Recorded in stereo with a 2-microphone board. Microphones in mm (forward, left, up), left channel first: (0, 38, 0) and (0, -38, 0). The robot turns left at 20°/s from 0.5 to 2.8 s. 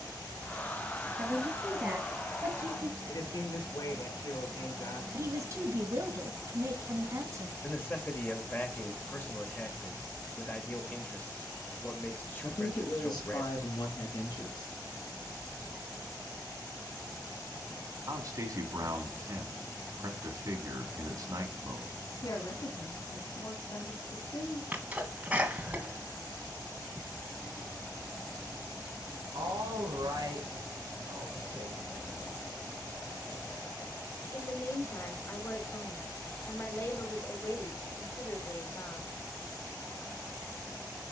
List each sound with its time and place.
1.2 s a woman speaking: straight ahead, 4.5 m; by 3.0 s 35° right, 4.5 m
3.1 s a man speaking: 70° left (ahead or behind), 4 m
5.1 s a woman speaking: 40° right (ahead or behind), 2.5 m
7.6 s a man speaking: 25° left (ahead or behind), 1.5 m
12.4 s a woman speaking: 60° left (ahead or behind), 3.5 m
18.1 s a man speaking: 50° right (ahead or behind), 2.5 m
22.2 s a woman speaking: 65° left (ahead or behind), 2.5 m
24.7 s a sneeze: 20° right (ahead or behind), 2.5 m
29.3 s a woman speaking: 65° right (ahead or behind), 3.5 m
34.3 s a woman speaking: 40° left (ahead or behind), 1.8 m